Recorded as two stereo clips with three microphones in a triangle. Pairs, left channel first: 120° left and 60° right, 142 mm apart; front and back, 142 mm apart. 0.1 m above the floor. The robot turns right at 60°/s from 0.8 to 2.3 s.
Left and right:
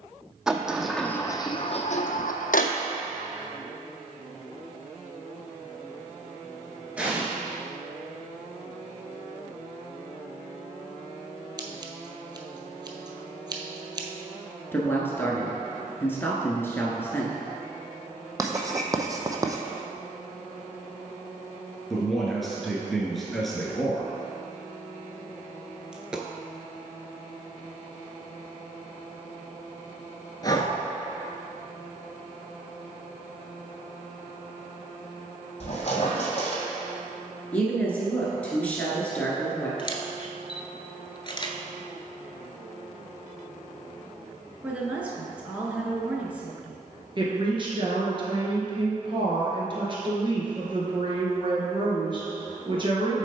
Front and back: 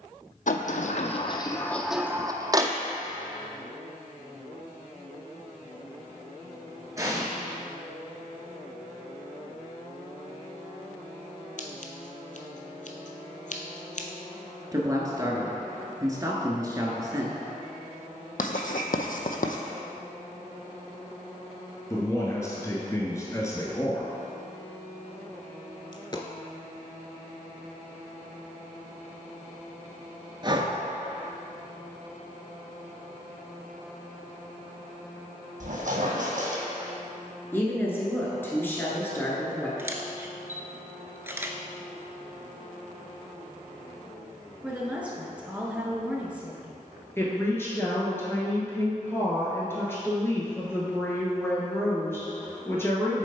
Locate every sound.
0.5 s a sliding door: 25° left, 0.6 m; by 2.8 s 115° left, 0.6 m
7.0 s an explosion: 135° right, 1.2 m
11.6 s scissors: 5° right, 0.7 m
14.7 s a man speaking: 170° left, 1.2 m
18.4 s writing: 5° left, 0.7 m
21.9 s a man speaking: 30° left, 1.1 m
25.9 s a dropped coin: 20° left, 0.6 m
30.4 s breathing: 160° left, 0.8 m
35.6 s a squeak: 165° left, 1.4 m
37.5 s a woman speaking: 55° left, 1.4 m
39.8 s a camera shutter: 120° left, 0.6 m
44.6 s a woman speaking: 120° right, 1.1 m
47.2 s a woman speaking: 60° right, 1.6 m